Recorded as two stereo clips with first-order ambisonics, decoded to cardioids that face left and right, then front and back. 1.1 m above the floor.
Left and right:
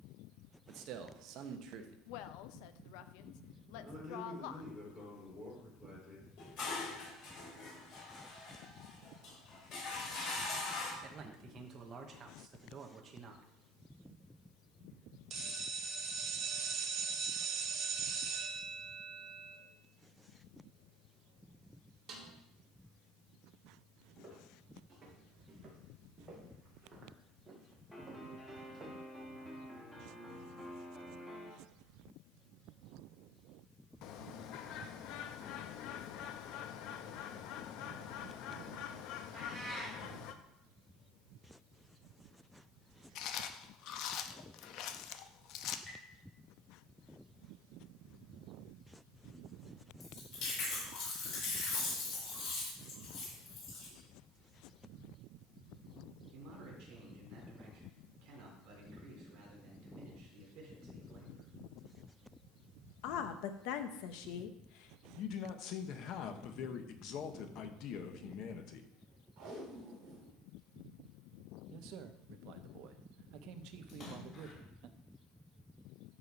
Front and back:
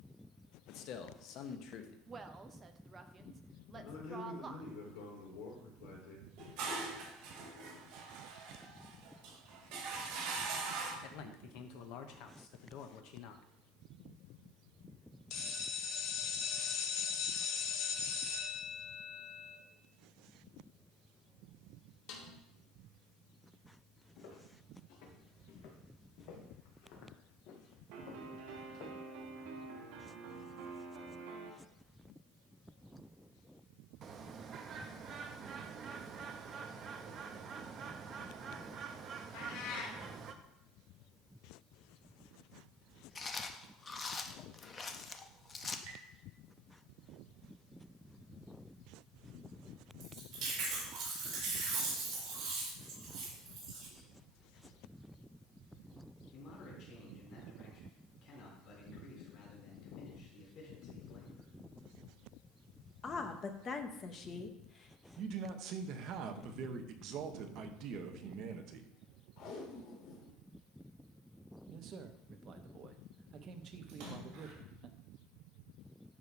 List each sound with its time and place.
0.7 s a man speaking: 45° right, 0.9 m
2.1 s a woman speaking: 110° left, 0.7 m
3.7 s a man speaking: straight ahead, 3.5 m
6.4 s dishes clattering: 145° left, 3 m
11.0 s a man speaking: 25° right, 0.8 m
15.3 s a bell: 40° right, 1.0 m
22.1 s a snare drum: 30° right, 2.5 m
24.2 s footsteps: 15° right, 4.5 m; by 28.9 s 25° right, 1.6 m
27.9 s a piano: 175° left, 1.5 m
34.0 s a bird: 120° left, 0.6 m
39.3 s a cat meowing: 5° right, 1.9 m
43.1 s chewing: 70° left, 0.5 m
45.9 s tapping: 160° left, 3 m
50.0 s chewing: 135° left, 4 m
56.3 s a man speaking: 55° right, 4 m
63.0 s a woman speaking: 70° left, 0.8 m
65.2 s a man speaking: 135° left, 0.9 m
69.4 s tape being pulled: 40° right, 3 m
71.7 s a man speaking: 125° right, 0.8 m
73.9 s a splash: 150° left, 3 m